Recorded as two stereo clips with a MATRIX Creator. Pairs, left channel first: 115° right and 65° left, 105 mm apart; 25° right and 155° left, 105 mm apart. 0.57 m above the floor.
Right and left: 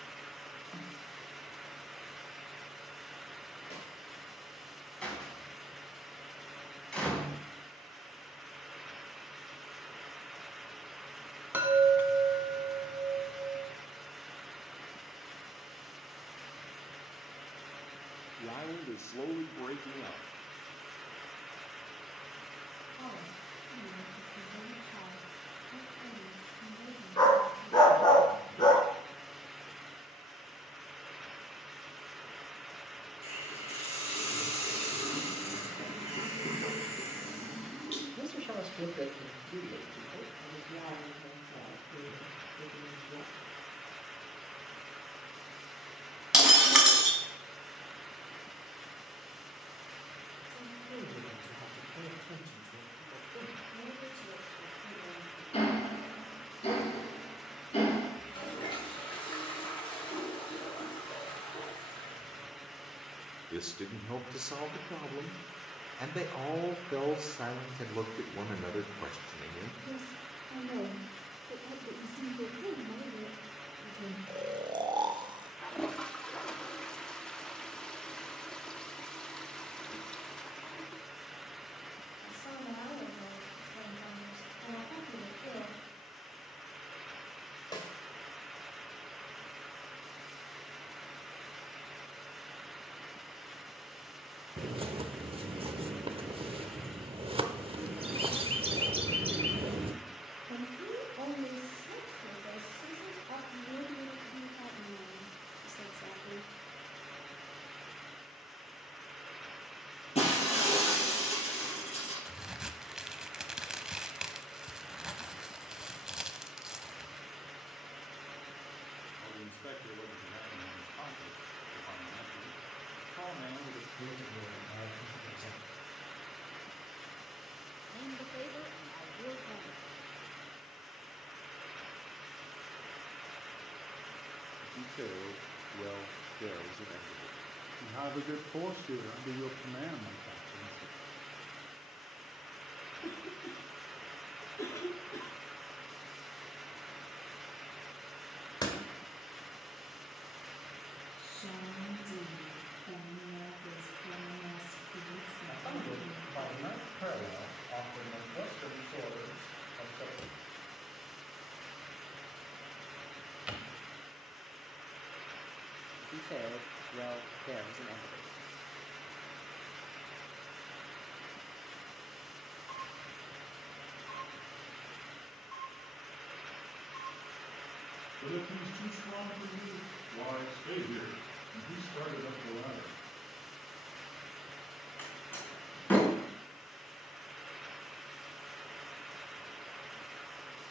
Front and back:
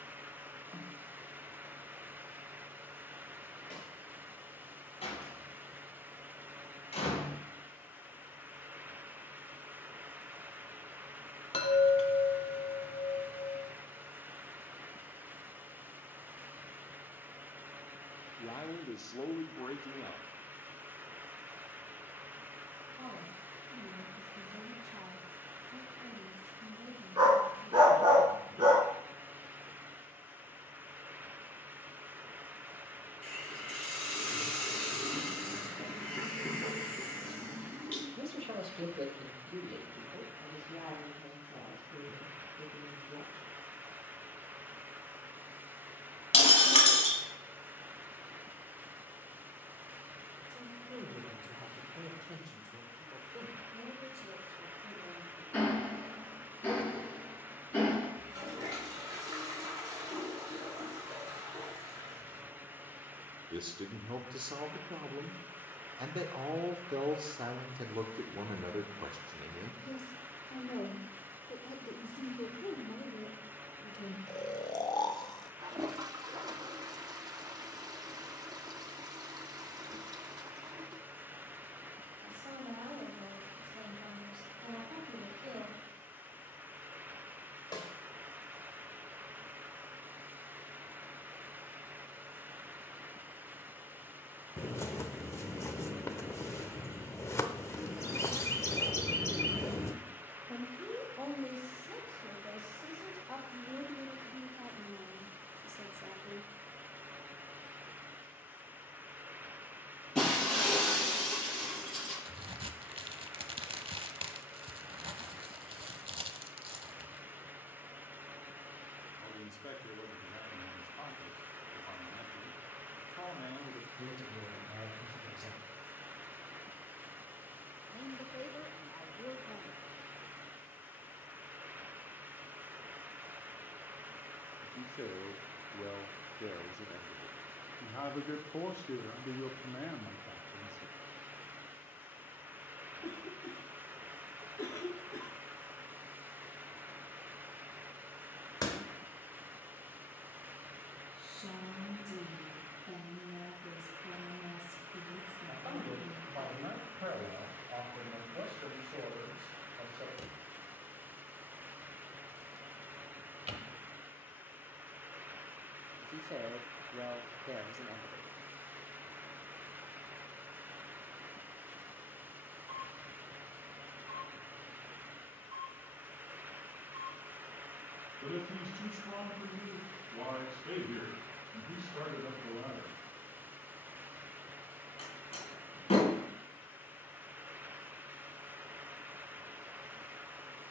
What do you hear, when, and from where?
0.7 s a snare drum: 155° left, 1.4 m
3.7 s a snare drum: 100° right, 6 m
5.0 s a door slam: 30° right, 2.5 m
11.5 s a chime: 5° right, 1.3 m
18.4 s a man speaking: 65° right, 0.9 m
22.9 s a woman speaking: 155° right, 4 m
27.2 s a dog barking: 160° right, 3 m
33.2 s a hiss: 100° right, 5 m
38.2 s a man speaking: 150° left, 1.9 m
40.4 s a woman speaking: 125° right, 3.5 m
46.3 s breaking glass: 15° right, 2 m
50.5 s a man speaking: 105° left, 1.9 m
53.7 s a woman speaking: 85° right, 4.5 m
55.5 s ticking: 95° right, 5 m
58.2 s a toilet flushing: 150° right, 4.5 m
63.5 s a man speaking: 150° left, 1.2 m
69.8 s a woman speaking: 15° left, 1.6 m
74.3 s snoring: 25° left, 0.6 m
75.6 s a toilet flushing: 170° left, 0.6 m
82.2 s a woman speaking: 165° right, 2.5 m
87.7 s a snare drum: 70° right, 1.9 m
94.6 s a bird: 40° left, 0.8 m
100.5 s a woman speaking: 80° left, 2 m
103.5 s a woman speaking: 145° right, 1.0 m
110.2 s breaking glass: 105° right, 5.5 m
112.2 s a crack: 150° left, 0.6 m
119.2 s a man speaking: 55° right, 1.3 m
124.0 s a man speaking: 155° right, 2.5 m
127.9 s a woman speaking: 50° right, 0.7 m
134.6 s a man speaking: 30° right, 0.7 m
137.8 s a man speaking: 20° left, 0.8 m
143.0 s a cough: 65° right, 0.9 m
148.6 s a door slam: 70° right, 1.9 m
151.1 s a woman speaking: 110° right, 5 m
155.5 s a man speaking: straight behind, 4 m
160.2 s a drawer: 145° left, 0.9 m
166.0 s a man speaking: 150° left, 0.7 m
172.7 s a camera shutter: straight behind, 2.5 m
178.2 s a man speaking: 130° right, 4.5 m
185.0 s a door slam: 45° right, 3.5 m